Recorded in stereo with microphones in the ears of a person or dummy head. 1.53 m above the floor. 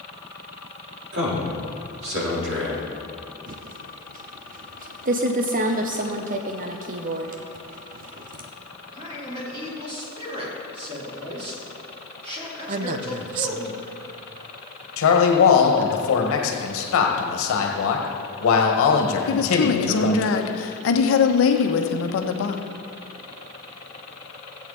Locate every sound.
1.1 s a man speaking: 65° right (ahead or behind), 3.5 m
3.5 s typing on a keyboard: 40° right (ahead or behind), 0.7 m
8.9 s a man speaking: 30° right (ahead or behind), 4 m
12.7 s a man speaking: 40° right (ahead or behind), 0.7 m
15.0 s a man speaking: 70° left (ahead or behind), 1.7 m
19.3 s a woman speaking: 75° left (ahead or behind), 1.2 m